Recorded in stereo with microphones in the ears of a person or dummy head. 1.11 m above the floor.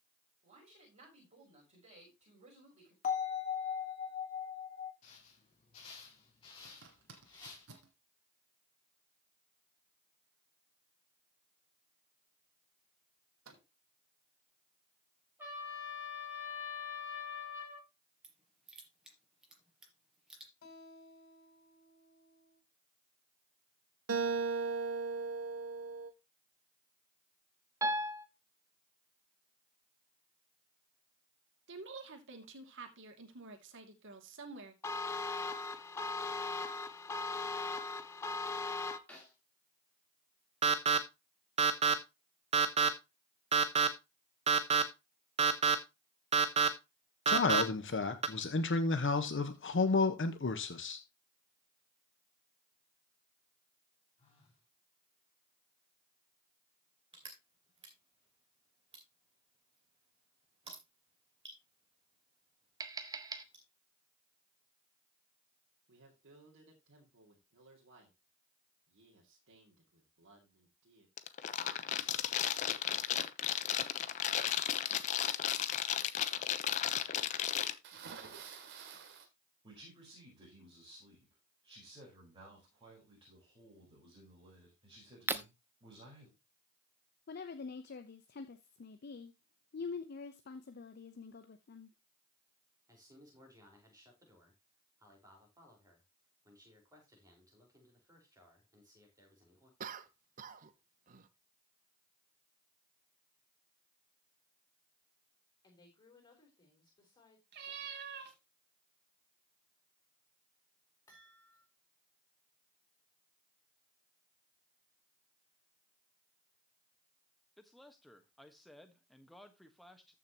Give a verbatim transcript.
Why should it not be bold enough today to resolutely... There may have been two happier and more excited girls somewhere. Child, in fact, was entering the house of Homo and Ursus. We have builded a temple with pillars white. Ye have stained it with blood and dew. When she perceived that he was asleep, she set her mouth quietly to the hole that was in the lid, and she said to him, "Was I?" Whatever the nature of these tempests may be, human irresponsibility is mingled with them. As soon as Morgiana had shut the door, Ali Baba followed her, when she requested him to look into the first jar and see if there was any oil. And they grew in other things besides... It's Lester, I said, and Godfrey flashed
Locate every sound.
0.4 s a man speaking: 40° right (ahead or behind), 5.5 m
3.0 s a bell: 40° left (ahead or behind), 1.9 m
5.0 s footsteps: 45° left (ahead or behind), 2.5 m; by 7.7 s 25° left (ahead or behind), 3.5 m
6.7 s a zipper: 65° right (ahead or behind), 2.5 m
13.4 s a microwave: 75° right (ahead or behind), 2.5 m
15.4 s a trumpet: 15° right (ahead or behind), 5.5 m
18.2 s crushing: centre (ahead or behind), 4.5 m
20.6 s a guitar: 90° left, 3 m
24.1 s a guitar: 75° right (ahead or behind), 1.6 m
27.8 s a piano: 15° right (ahead or behind), 0.8 m
31.7 s a woman speaking: 65° right (ahead or behind), 2.5 m
34.8 s a buzzer: 20° left (ahead or behind), 0.8 m
39.1 s a snare drum: 5° left (ahead or behind), 3 m
40.6 s an alarm: 35° right (ahead or behind), 0.7 m
47.3 s a man speaking: 55° left (ahead or behind), 1.1 m
54.2 s a phone buzzing: 30° left (ahead or behind), 2.5 m
57.1 s crushing: 35° right (ahead or behind), 2.5 m
62.8 s tapping: 20° right (ahead or behind), 1.1 m
65.9 s a man speaking: 70° right (ahead or behind), 2.5 m
71.2 s crumpling: 45° left (ahead or behind), 0.9 m
77.8 s a splash: 60° right (ahead or behind), 1.3 m
79.6 s a man speaking: 30° right (ahead or behind), 4.5 m
85.3 s breaking glass: 10° right (ahead or behind), 0.9 m
87.3 s a woman speaking: 50° left (ahead or behind), 0.8 m
92.9 s a man speaking: 20° right (ahead or behind), 4.5 m
99.8 s a cough: 40° right (ahead or behind), 0.8 m
105.6 s a woman speaking: 20° left (ahead or behind), 4 m
107.5 s a cat meowing: 55° right (ahead or behind), 2.5 m
111.1 s a chime: 15° left (ahead or behind), 4 m
117.6 s a man speaking: centre (ahead or behind), 1.4 m